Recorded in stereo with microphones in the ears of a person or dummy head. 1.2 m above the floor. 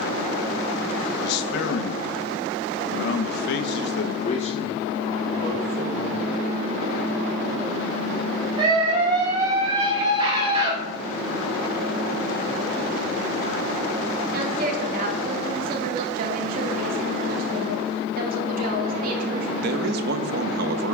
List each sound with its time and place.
1.2 s a man speaking: 65° left (ahead or behind), 0.9 m
4.2 s a man speaking: 35° left (ahead or behind), 3 m
8.6 s a scream: 30° right (ahead or behind), 2.5 m
14.3 s a woman speaking: 50° right (ahead or behind), 1.9 m
19.6 s a man speaking: 55° right (ahead or behind), 0.9 m